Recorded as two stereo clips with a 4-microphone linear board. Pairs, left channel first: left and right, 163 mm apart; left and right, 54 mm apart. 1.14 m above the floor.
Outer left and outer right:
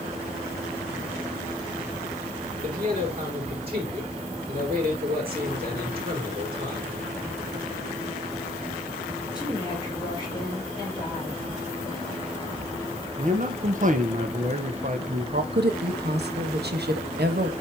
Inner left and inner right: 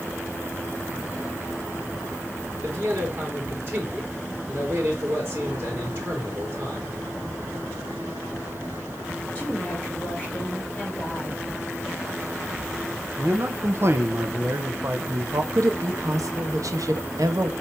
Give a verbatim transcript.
The piano family continued, and I realised what seemed an interminable time. Too much rushing and died. I'm not complaining, my dear, replied Peacock. Could it be possible that she should ever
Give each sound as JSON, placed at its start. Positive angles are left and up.
{"t": 2.6, "sound": "a man speaking", "side_deg": -35, "distance_m": 3.5}
{"t": 9.3, "sound": "a woman speaking", "side_deg": 25, "distance_m": 3.5}
{"t": 13.2, "sound": "a man speaking", "side_deg": -50, "distance_m": 0.9}
{"t": 15.5, "sound": "a woman speaking", "side_deg": -85, "distance_m": 1.0}